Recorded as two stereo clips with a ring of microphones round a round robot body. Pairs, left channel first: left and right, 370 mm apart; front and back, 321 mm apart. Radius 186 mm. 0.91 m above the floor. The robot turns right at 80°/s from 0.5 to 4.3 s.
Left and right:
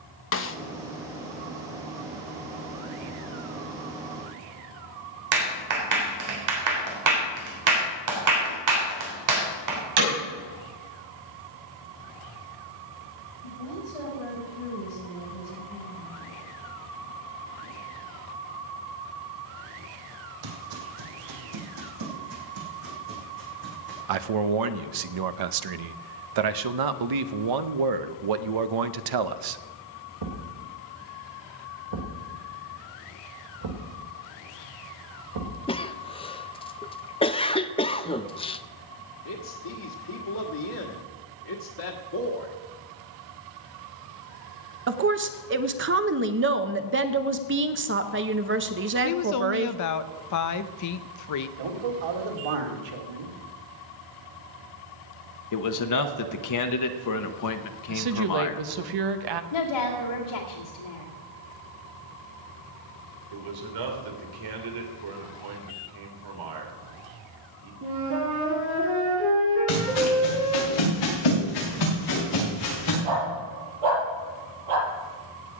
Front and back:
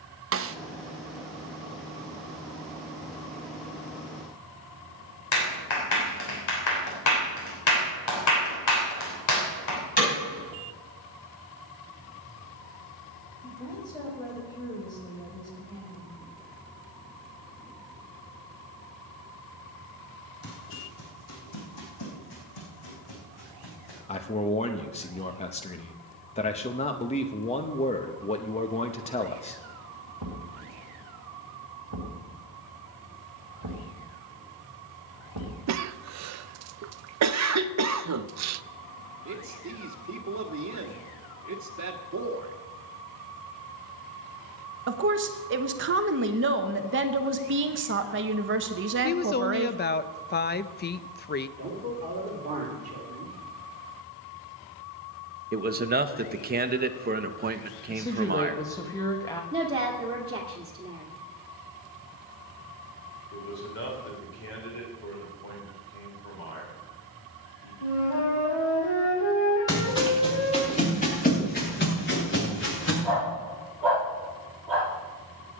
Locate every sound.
0.3 s a snare drum: 140° left, 0.9 m; by 0.6 s 145° left, 0.9 m
5.3 s a clap: 45° right, 3 m
10.0 s hammering: 70° right, 7 m
13.4 s a woman speaking: 75° left, 5.5 m
20.4 s footsteps: 65° right, 3 m; by 24.0 s 25° right, 4.5 m
24.1 s a man speaking: 70° right, 0.6 m
30.2 s a thud: 125° right, 1.7 m
35.7 s a cough: 160° left, 0.5 m
39.2 s a man speaking: 130° left, 1.4 m
44.9 s a woman speaking: 140° right, 0.7 m
49.0 s a woman speaking: 55° left, 0.6 m
51.6 s a man speaking: 110° right, 2.5 m
55.5 s a man speaking: 120° left, 0.9 m
57.9 s a woman speaking: 80° right, 1.0 m
59.5 s a woman speaking: 105° left, 2 m
63.3 s a man speaking: 60° right, 3.5 m
67.8 s a flute: 35° right, 5.5 m
69.7 s footsteps: 80° left, 7 m; by 72.9 s 45° left, 7.5 m
73.0 s a dog barking: 90° right, 7 m